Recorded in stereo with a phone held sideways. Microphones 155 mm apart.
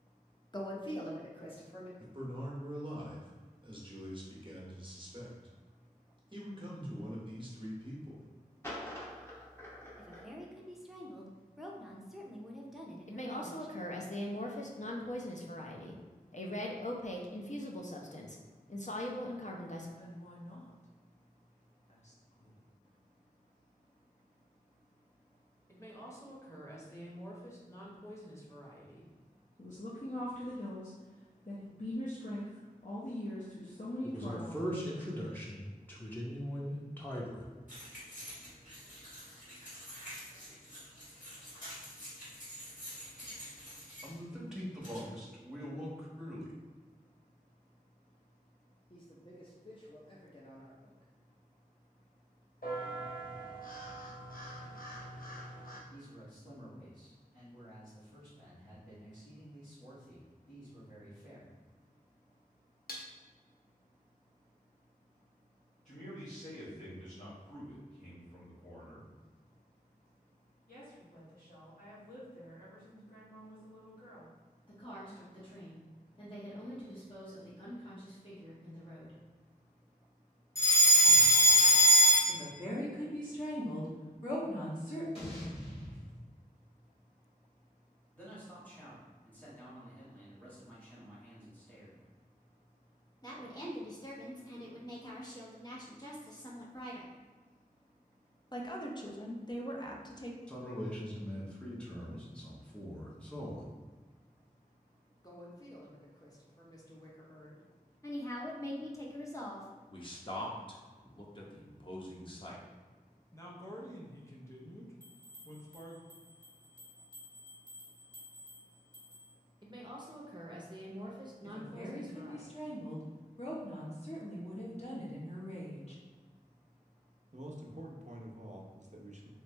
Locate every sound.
0.5 s a woman speaking: 30° left (ahead or behind), 0.5 m; by 1.9 s 35° left (ahead or behind), 1.4 m
2.0 s a man speaking: 35° right (ahead or behind), 1.0 m
8.6 s a dropped coin: 15° left (ahead or behind), 0.8 m
10.0 s a woman speaking: centre (ahead or behind), 0.6 m
13.1 s a woman speaking: 50° left (ahead or behind), 0.6 m
20.0 s a woman speaking: 50° left (ahead or behind), 0.9 m
25.7 s a woman speaking: 20° left (ahead or behind), 1.0 m
29.6 s a woman speaking: 55° left (ahead or behind), 0.7 m
34.0 s a man speaking: 15° left (ahead or behind), 0.5 m
37.7 s keys jangling: 55° left (ahead or behind), 1.6 m
44.0 s a man speaking: centre (ahead or behind), 1.1 m
48.9 s a man speaking: 35° left (ahead or behind), 0.5 m
52.6 s a bell: 65° left (ahead or behind), 0.7 m
55.9 s a man speaking: 70° left (ahead or behind), 1.6 m
62.9 s dishes clattering: 80° left, 0.5 m
65.8 s a man speaking: 55° left (ahead or behind), 1.3 m
70.7 s a woman speaking: 70° left (ahead or behind), 1.7 m
74.7 s a woman speaking: 35° left (ahead or behind), 1.0 m
80.5 s a fire alarm: 20° left (ahead or behind), 1.4 m
82.3 s a woman speaking: 60° left (ahead or behind), 1.7 m
85.2 s an explosion: 40° left (ahead or behind), 1.7 m
88.2 s a man speaking: 10° left (ahead or behind), 1.6 m
93.2 s a woman speaking: 25° left (ahead or behind), 1.0 m
98.5 s a woman speaking: 30° left (ahead or behind), 0.5 m
100.5 s a man speaking: 5° left (ahead or behind), 0.8 m
105.2 s a woman speaking: 25° left (ahead or behind), 0.8 m
108.0 s a woman speaking: 20° left (ahead or behind), 0.6 m
109.9 s a man speaking: 35° left (ahead or behind), 0.7 m
113.3 s a man speaking: 20° left (ahead or behind), 0.7 m
115.0 s a bell: 25° right (ahead or behind), 1.3 m
119.6 s a woman speaking: 30° right (ahead or behind), 0.7 m
121.4 s a woman speaking: 45° left (ahead or behind), 0.9 m
127.3 s a man speaking: 50° right (ahead or behind), 0.6 m